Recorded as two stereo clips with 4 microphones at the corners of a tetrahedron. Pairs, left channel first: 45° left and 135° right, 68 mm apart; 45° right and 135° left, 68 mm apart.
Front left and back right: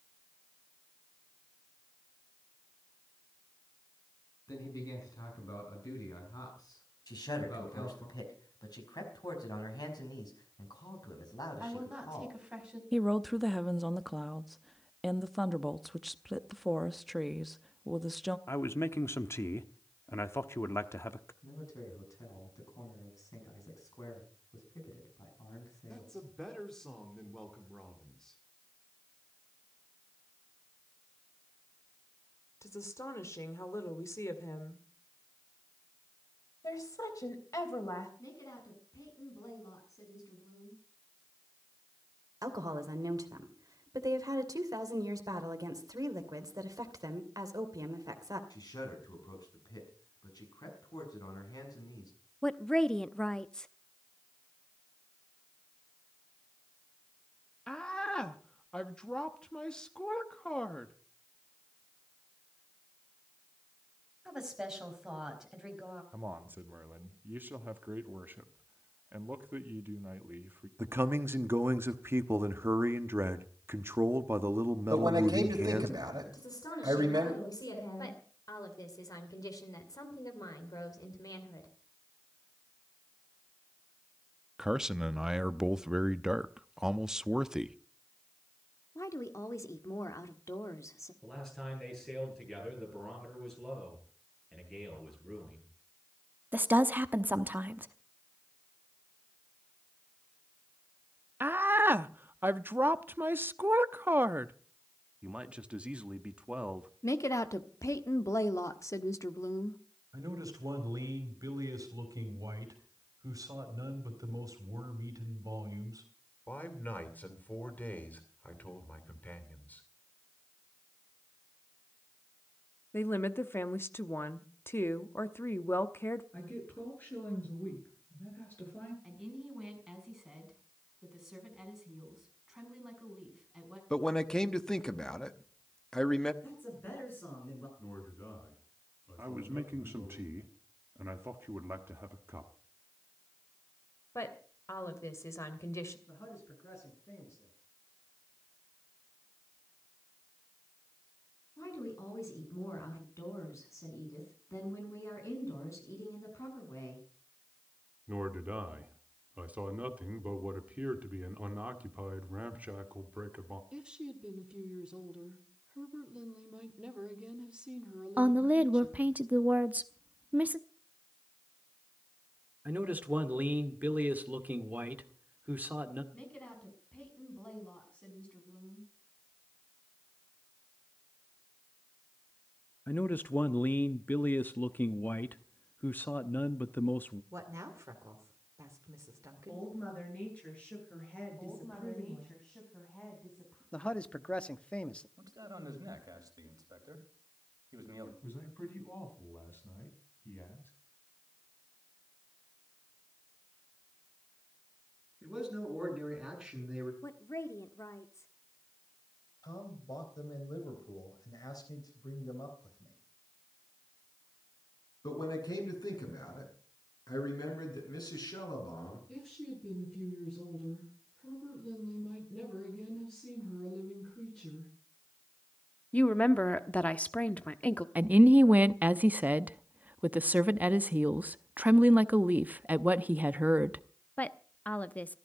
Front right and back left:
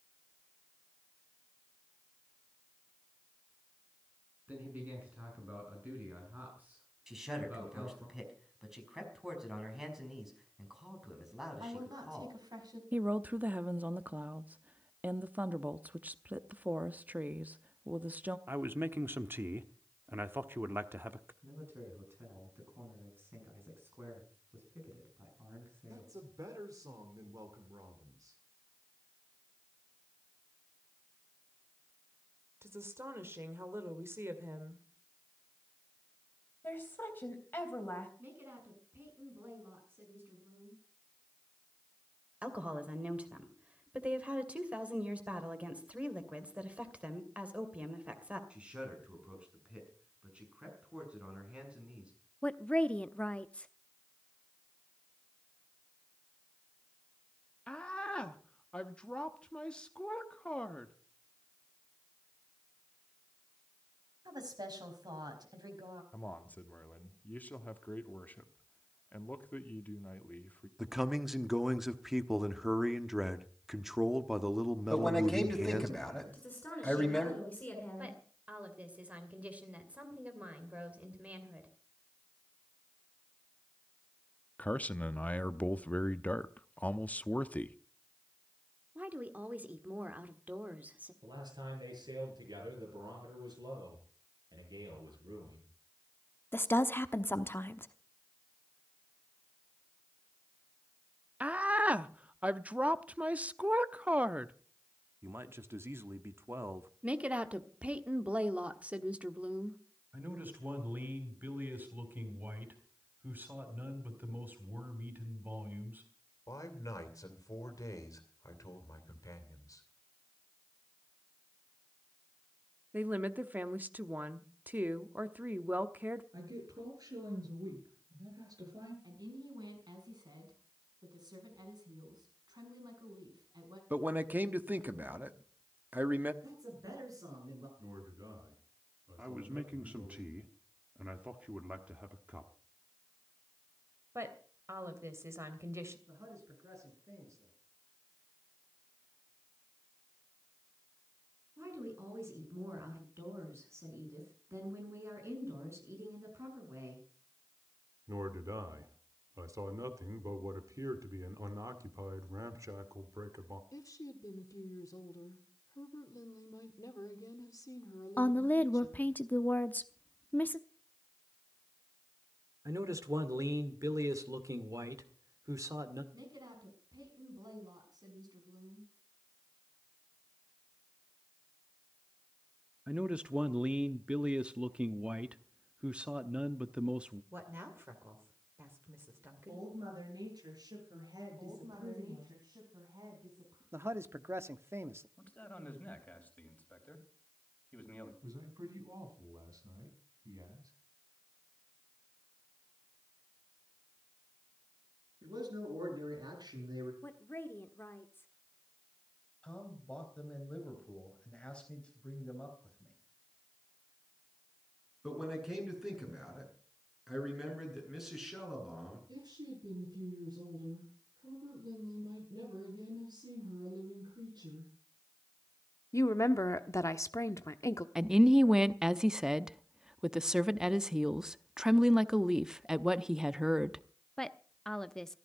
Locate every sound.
4.5 s a man speaking: 70° left, 5.5 m
7.1 s a man speaking: 50° left, 4.5 m
11.6 s a woman speaking: 145° left, 5 m
12.9 s a woman speaking: 135° left, 0.6 m
18.5 s a man speaking: 85° left, 0.9 m
21.4 s a man speaking: 75° left, 7 m
25.9 s a man speaking: 125° left, 2 m
32.6 s a woman speaking: 85° left, 1.7 m
36.6 s a woman speaking: 15° left, 3.5 m
38.2 s a woman speaking: 75° left, 7.5 m
42.4 s a woman speaking: 155° right, 2.5 m
48.5 s a man speaking: 60° left, 6 m
52.4 s a woman speaking: 15° right, 0.6 m
57.7 s a woman speaking: 5° right, 1.0 m
64.2 s a woman speaking: 145° left, 4.5 m
66.1 s a man speaking: 95° right, 1.4 m
70.8 s a man speaking: 145° right, 1.1 m
74.9 s a man speaking: 130° right, 3 m
76.3 s a woman speaking: 20° left, 6.5 m
78.0 s a woman speaking: 65° left, 2.5 m
84.6 s a man speaking: 65° right, 0.6 m
89.0 s a woman speaking: 75° left, 1.6 m
91.2 s a man speaking: 130° left, 9 m
96.5 s a woman speaking: 85° right, 1.0 m
101.4 s a woman speaking: 170° right, 0.6 m
105.2 s a man speaking: 160° left, 1.0 m
107.0 s a woman speaking: 70° left, 1.2 m
110.1 s a man speaking: 165° right, 3.5 m
116.5 s a man speaking: 20° right, 3 m
122.9 s a woman speaking: 80° left, 0.9 m
126.3 s a woman speaking: 110° left, 9 m
129.0 s a woman speaking: 140° left, 6.5 m
133.9 s a man speaking: 115° left, 1.0 m
136.4 s a man speaking: 105° left, 9.5 m
137.8 s a man speaking: 100° left, 7.5 m
139.2 s a man speaking: 165° right, 1.3 m
144.2 s a woman speaking: 90° left, 2.5 m
146.1 s a man speaking: 90° left, 7.5 m
151.6 s a woman speaking: 85° left, 7.5 m
158.1 s a man speaking: 160° left, 1.8 m
163.7 s a woman speaking: 60° right, 1.7 m
168.2 s a woman speaking: 85° right, 0.6 m
172.7 s a man speaking: 165° left, 1.8 m
176.1 s a woman speaking: 115° left, 6 m
182.9 s a man speaking: 75° left, 0.6 m
187.3 s a woman speaking: 175° right, 2.0 m
189.5 s a woman speaking: 115° left, 9 m
191.4 s a woman speaking: 120° left, 4 m
193.7 s a man speaking: 110° left, 0.8 m
195.2 s a man speaking: 110° right, 3 m
198.2 s a man speaking: 105° left, 4.5 m
205.2 s a man speaking: 140° left, 7.5 m
207.0 s a woman speaking: 5° left, 1.1 m
209.4 s a man speaking: 30° left, 3.5 m
215.0 s a man speaking: 50° left, 7.5 m
219.1 s a woman speaking: 125° left, 9 m
225.9 s a woman speaking: 20° right, 0.9 m
227.9 s a woman speaking: 155° right, 0.5 m
234.2 s a woman speaking: 25° left, 0.6 m